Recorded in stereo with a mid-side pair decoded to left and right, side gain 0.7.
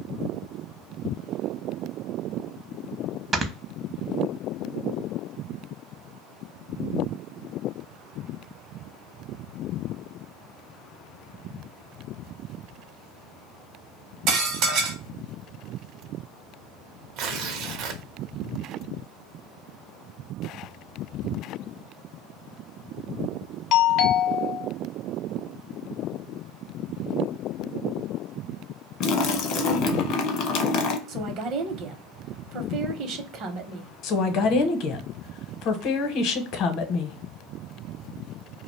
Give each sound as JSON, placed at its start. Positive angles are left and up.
{"t": 3.3, "sound": "snoring", "azimuth_deg": -25, "distance_m": 0.6}
{"t": 14.3, "sound": "dishes clattering", "azimuth_deg": -60, "distance_m": 1.0}
{"t": 17.2, "sound": "tearing paper", "azimuth_deg": -60, "distance_m": 0.6}
{"t": 23.7, "sound": "a doorbell", "azimuth_deg": 55, "distance_m": 0.5}
{"t": 29.0, "sound": "a splash", "azimuth_deg": 60, "distance_m": 0.9}
{"t": 31.1, "sound": "a woman speaking", "azimuth_deg": -50, "distance_m": 0.7}
{"t": 34.0, "sound": "a woman speaking", "azimuth_deg": 55, "distance_m": 0.8}